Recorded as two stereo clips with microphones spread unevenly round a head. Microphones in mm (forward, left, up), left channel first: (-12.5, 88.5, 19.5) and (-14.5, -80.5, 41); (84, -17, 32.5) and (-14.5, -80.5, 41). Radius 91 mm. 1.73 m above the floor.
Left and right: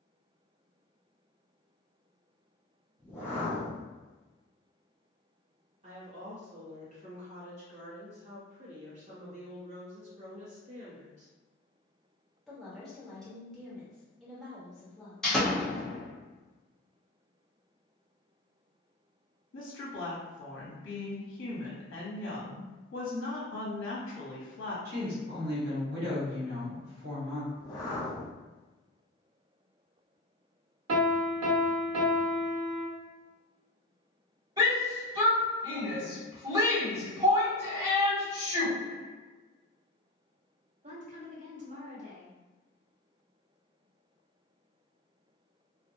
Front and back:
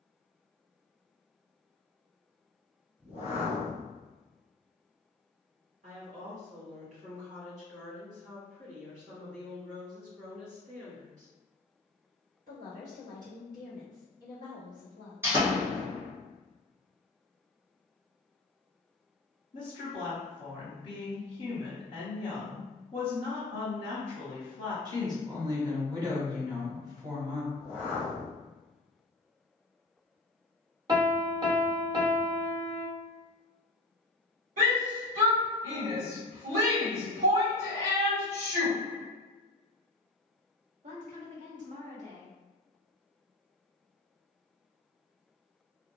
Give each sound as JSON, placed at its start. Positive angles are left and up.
{"t": 3.0, "sound": "a whoosh", "azimuth_deg": 170, "distance_m": 0.9}
{"t": 5.8, "sound": "a woman speaking", "azimuth_deg": -140, "distance_m": 1.4}
{"t": 12.5, "sound": "a woman speaking", "azimuth_deg": 180, "distance_m": 1.3}
{"t": 15.2, "sound": "a door slam", "azimuth_deg": -170, "distance_m": 0.6}
{"t": 19.5, "sound": "a woman speaking", "azimuth_deg": 100, "distance_m": 0.9}
{"t": 24.9, "sound": "a woman speaking", "azimuth_deg": -100, "distance_m": 1.2}
{"t": 27.5, "sound": "a whoosh", "azimuth_deg": 145, "distance_m": 1.4}
{"t": 30.9, "sound": "a piano", "azimuth_deg": -95, "distance_m": 0.9}
{"t": 34.6, "sound": "a shout", "azimuth_deg": -155, "distance_m": 1.7}
{"t": 40.8, "sound": "a woman speaking", "azimuth_deg": -140, "distance_m": 1.1}